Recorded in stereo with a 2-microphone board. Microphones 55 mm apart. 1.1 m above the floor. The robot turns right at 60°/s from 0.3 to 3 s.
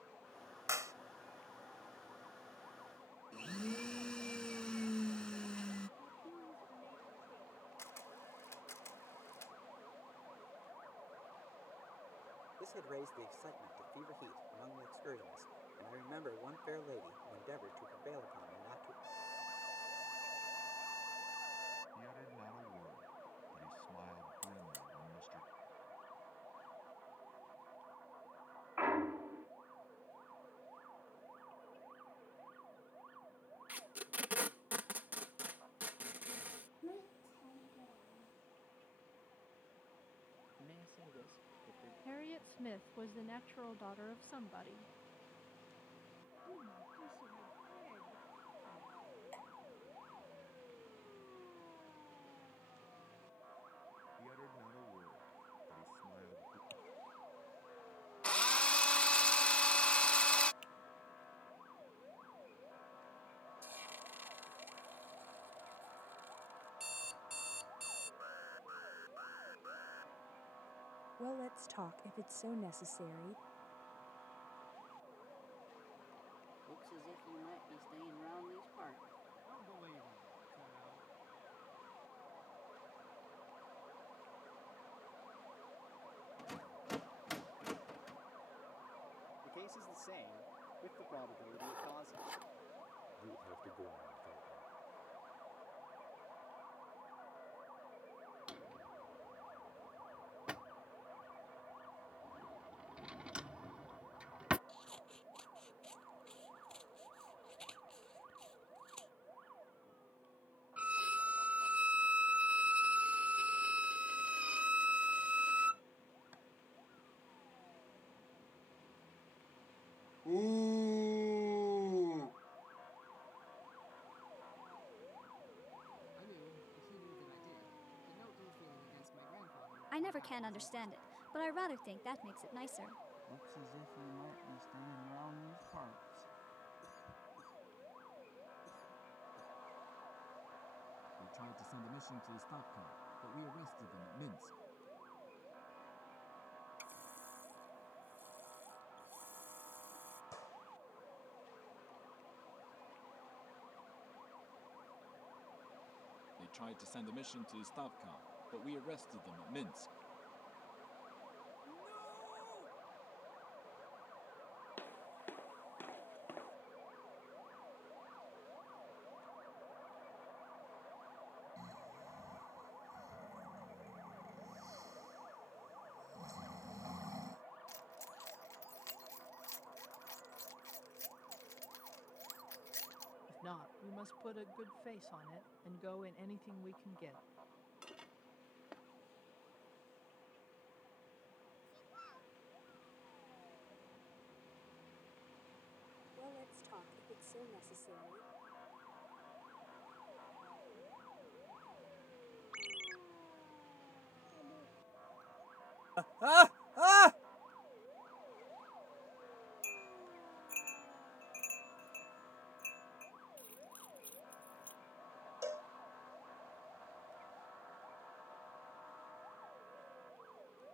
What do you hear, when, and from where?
0.7 s a clap: 60° right (ahead or behind); by 0.9 s 75° right (ahead or behind)
3.3 s a blender: 15° left (ahead or behind)
6.0 s a woman speaking: 45° left (ahead or behind)
7.8 s a camera shutter: 55° left (ahead or behind)
12.6 s a man speaking: 65° right (ahead or behind)
19.0 s a violin: 75° left (ahead or behind)
21.9 s a man speaking: 25° left (ahead or behind)
24.4 s a buzzer: 40° right (ahead or behind)
28.8 s a clunk: 45° right (ahead or behind)
33.7 s tape being pulled: 35° right (ahead or behind)
36.8 s a child speaking: 65° left (ahead or behind)
40.6 s a man speaking: 30° right (ahead or behind)
42.0 s a woman speaking: 25° left (ahead or behind)
46.5 s a woman speaking: 15° right (ahead or behind)
49.3 s dripping: 35° left (ahead or behind)
54.2 s a man speaking: 45° left (ahead or behind)
56.7 s typing on a keyboard: 45° left (ahead or behind)
58.2 s a drill: 20° left (ahead or behind)
60.6 s a finger snap: 15° right (ahead or behind)
63.6 s frying: 40° right (ahead or behind)
66.8 s an alarm clock: 10° right (ahead or behind)
68.2 s an alarm: 60° right (ahead or behind)
71.2 s a woman speaking: 55° right (ahead or behind)
76.7 s a man speaking: 10° left (ahead or behind)
79.5 s a man speaking: 40° right (ahead or behind)
86.4 s a rattle: centre (ahead or behind)
89.4 s a man speaking: 70° left (ahead or behind)
91.5 s writing: 30° right (ahead or behind)
93.2 s a man speaking: 15° left (ahead or behind)
98.5 s a drawer: 20° right (ahead or behind)
104.7 s scissors: 10° left (ahead or behind)
110.8 s a violin: 25° right (ahead or behind)
116.3 s tapping: 35° right (ahead or behind)
120.2 s a shout: 50° left (ahead or behind)
126.2 s a man speaking: 85° left
129.9 s a woman speaking: 5° left (ahead or behind)
133.3 s a man speaking: 80° right
135.6 s a cough: 75° left (ahead or behind)
141.2 s a man speaking: 80° left
146.8 s a running tap: 40° right (ahead or behind)
150.3 s a gunshot: 80° left
156.4 s a man speaking: 5° left (ahead or behind)
161.6 s a shout: 45° left (ahead or behind)
164.8 s footsteps: 35° left (ahead or behind); by 166.6 s 40° left (ahead or behind)
171.6 s snoring: 80° right
177.7 s keys jangling: 65° left (ahead or behind)
183.3 s a woman speaking: 10° left (ahead or behind)
187.8 s dishes clattering: 15° right (ahead or behind)
191.7 s a child speaking: 15° left (ahead or behind)
196.2 s a woman speaking: 50° right (ahead or behind)
202.5 s a ringtone: 20° right (ahead or behind)
204.1 s a child speaking: 70° left (ahead or behind)
206.0 s a scream: 60° right (ahead or behind)
209.6 s a bell: 50° left (ahead or behind)
213.4 s keys jangling: 30° left (ahead or behind)
215.4 s a cowbell: 60° right (ahead or behind)